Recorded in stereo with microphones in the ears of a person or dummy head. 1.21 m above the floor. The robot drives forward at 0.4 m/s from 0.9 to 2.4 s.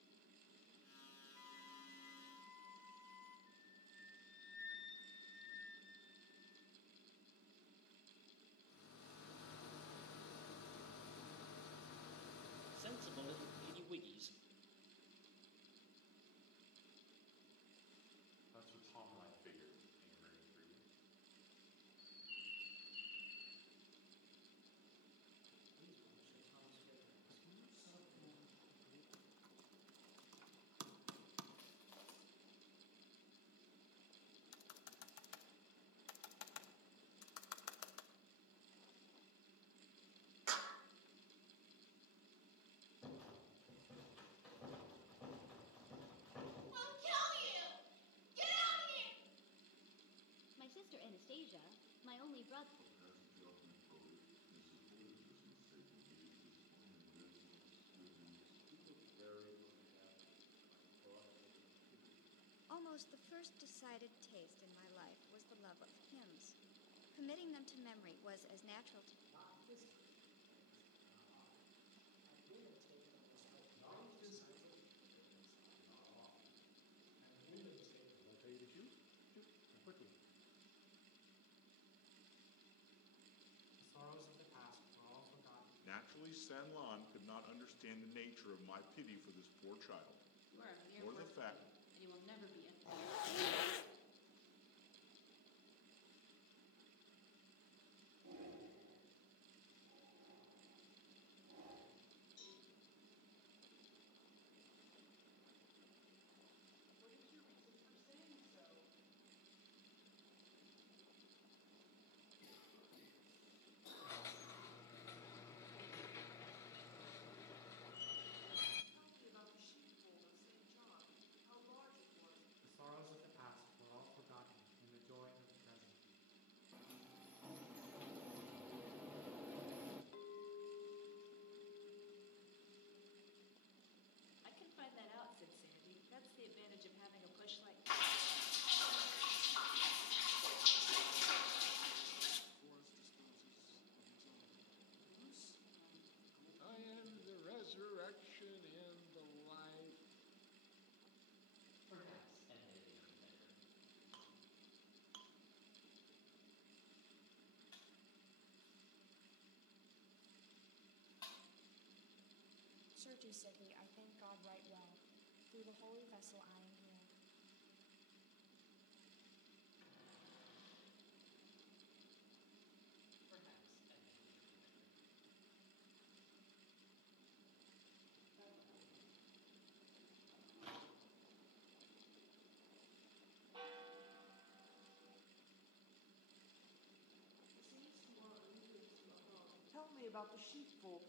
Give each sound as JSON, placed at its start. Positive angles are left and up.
{"t": 1.3, "sound": "a violin", "side_deg": -10, "distance_m": 2.5}
{"t": 3.5, "sound": "a flute", "side_deg": 55, "distance_m": 3.0}
{"t": 8.7, "sound": "a rattle", "side_deg": 70, "distance_m": 3.0}
{"t": 12.8, "sound": "a man speaking", "side_deg": -30, "distance_m": 1.2}
{"t": 18.5, "sound": "a man speaking", "side_deg": 10, "distance_m": 2.5}
{"t": 22.0, "sound": "a bird", "side_deg": 0, "distance_m": 1.4}
{"t": 25.8, "sound": "a man speaking", "side_deg": -70, "distance_m": 5.0}
{"t": 27.3, "sound": "a woman speaking", "side_deg": 55, "distance_m": 1.0}
{"t": 29.1, "sound": "typing on a keyboard", "side_deg": -70, "distance_m": 0.8}
{"t": 31.5, "sound": "crushing", "side_deg": 10, "distance_m": 2.5}
{"t": 34.5, "sound": "typing on a keyboard", "side_deg": 70, "distance_m": 0.9}
{"t": 40.5, "sound": "a clap", "side_deg": -65, "distance_m": 1.1}
{"t": 43.0, "sound": "a rattle", "side_deg": 0, "distance_m": 6.5}
{"t": 46.7, "sound": "a shout", "side_deg": -85, "distance_m": 4.5}
{"t": 50.6, "sound": "a woman speaking", "side_deg": 30, "distance_m": 0.6}
{"t": 52.8, "sound": "a man speaking", "side_deg": -65, "distance_m": 6.0}
{"t": 58.7, "sound": "a man speaking", "side_deg": -50, "distance_m": 2.5}
{"t": 62.7, "sound": "a woman speaking", "side_deg": 65, "distance_m": 0.5}
{"t": 69.3, "sound": "a man speaking", "side_deg": -80, "distance_m": 5.0}
{"t": 73.7, "sound": "a man speaking", "side_deg": 85, "distance_m": 6.5}
{"t": 78.1, "sound": "a man speaking", "side_deg": 55, "distance_m": 0.9}
{"t": 83.8, "sound": "a man speaking", "side_deg": 80, "distance_m": 3.0}
{"t": 85.8, "sound": "a man speaking", "side_deg": 65, "distance_m": 1.3}
{"t": 90.5, "sound": "a woman speaking", "side_deg": 70, "distance_m": 1.9}
{"t": 92.8, "sound": "a zipper", "side_deg": 60, "distance_m": 0.9}
{"t": 98.2, "sound": "breathing", "side_deg": -80, "distance_m": 6.0}
{"t": 102.4, "sound": "a cowbell", "side_deg": 55, "distance_m": 5.5}
{"t": 107.0, "sound": "a woman speaking", "side_deg": -5, "distance_m": 3.5}
{"t": 112.4, "sound": "a cough", "side_deg": 60, "distance_m": 5.0}
{"t": 114.0, "sound": "a squeak", "side_deg": 20, "distance_m": 0.5}
{"t": 118.9, "sound": "a woman speaking", "side_deg": 85, "distance_m": 3.5}
{"t": 122.6, "sound": "a man speaking", "side_deg": -55, "distance_m": 1.5}
{"t": 126.7, "sound": "a sliding door", "side_deg": -10, "distance_m": 0.6}
{"t": 130.1, "sound": "a clink", "side_deg": 50, "distance_m": 1.2}
{"t": 134.4, "sound": "a woman speaking", "side_deg": 60, "distance_m": 1.6}
{"t": 137.9, "sound": "dripping", "side_deg": 65, "distance_m": 1.6}
{"t": 142.5, "sound": "a man speaking", "side_deg": 65, "distance_m": 1.4}
{"t": 144.9, "sound": "a woman speaking", "side_deg": 80, "distance_m": 2.5}
{"t": 146.6, "sound": "a man speaking", "side_deg": 40, "distance_m": 1.0}
{"t": 151.9, "sound": "a man speaking", "side_deg": 55, "distance_m": 3.5}
{"t": 154.1, "sound": "a clink", "side_deg": -75, "distance_m": 1.2}
{"t": 157.7, "sound": "a squeak", "side_deg": 20, "distance_m": 3.0}
{"t": 163.0, "sound": "a woman speaking", "side_deg": -35, "distance_m": 0.7}
{"t": 169.8, "sound": "a cupboard door", "side_deg": 55, "distance_m": 3.0}
{"t": 173.3, "sound": "a man speaking", "side_deg": 75, "distance_m": 4.0}
{"t": 178.4, "sound": "a drawer", "side_deg": -30, "distance_m": 2.0}
{"t": 183.5, "sound": "a bell", "side_deg": -25, "distance_m": 0.6}
{"t": 187.6, "sound": "a woman speaking", "side_deg": -60, "distance_m": 2.0}
{"t": 189.7, "sound": "a woman speaking", "side_deg": 10, "distance_m": 0.9}